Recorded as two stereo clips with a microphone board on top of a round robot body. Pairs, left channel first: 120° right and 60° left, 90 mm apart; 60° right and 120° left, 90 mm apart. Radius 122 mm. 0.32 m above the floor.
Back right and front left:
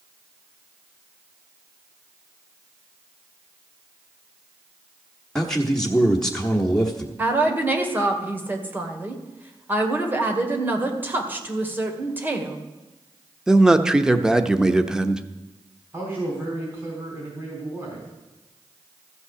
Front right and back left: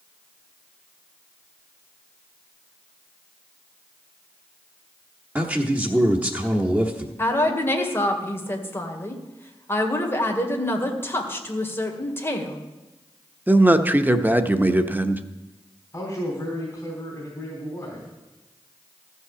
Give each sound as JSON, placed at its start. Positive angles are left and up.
{"t": 5.3, "sound": "a man speaking", "azimuth_deg": 165, "distance_m": 1.3}
{"t": 7.2, "sound": "a woman speaking", "azimuth_deg": -5, "distance_m": 2.0}
{"t": 13.5, "sound": "a man speaking", "azimuth_deg": 130, "distance_m": 0.9}
{"t": 15.9, "sound": "a man speaking", "azimuth_deg": 5, "distance_m": 4.0}